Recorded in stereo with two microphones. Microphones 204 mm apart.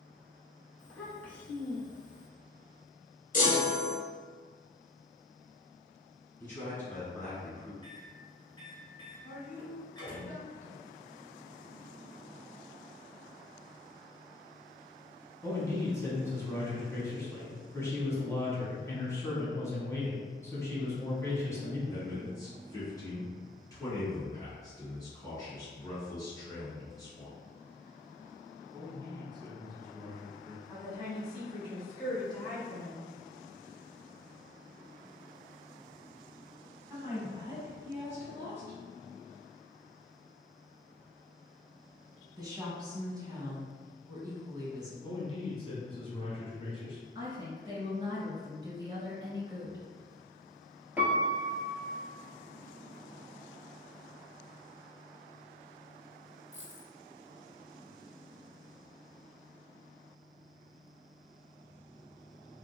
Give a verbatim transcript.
He tried to let black recruit. Are you? Oh, indeed, said Missus Rogers graciously, for she was the lodger, and her servant was in waiting, so she was more gracious than any. Ten minutes, fifteen, twenty of them passed in this cautious, breathless trailing of the swamp. Oh, indeed, said Missus Rogers. How the tiny sea creatures scurried to hide from him. Am I what? He asked at last. The shops in the town were equally visible. Oh, indeed, said Missus Rogers graciously. I think they will neither of them do the other any good.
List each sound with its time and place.
0.8 s a child speaking: 5° left (ahead or behind), 1.5 m
3.3 s a chime: 40° left (ahead or behind), 1.6 m
6.4 s a man speaking: 10° left (ahead or behind), 1.1 m
7.8 s a microwave: 20° left (ahead or behind), 1.7 m
9.2 s a woman speaking: 45° left (ahead or behind), 1.4 m
15.4 s a man speaking: 15° left (ahead or behind), 1.2 m
21.9 s a man speaking: 20° left (ahead or behind), 1.6 m
28.7 s a man speaking: 20° right (ahead or behind), 1.2 m
30.7 s a woman speaking: 20° left (ahead or behind), 1.2 m
36.9 s a woman speaking: 15° right (ahead or behind), 1.4 m
42.4 s a woman speaking: 20° right (ahead or behind), 1.1 m
45.0 s a man speaking: 30° left (ahead or behind), 1.2 m
47.1 s a woman speaking: 20° right (ahead or behind), 1.9 m
51.0 s a piano: 10° right (ahead or behind), 0.6 m
56.5 s a dropped coin: 35° right (ahead or behind), 0.6 m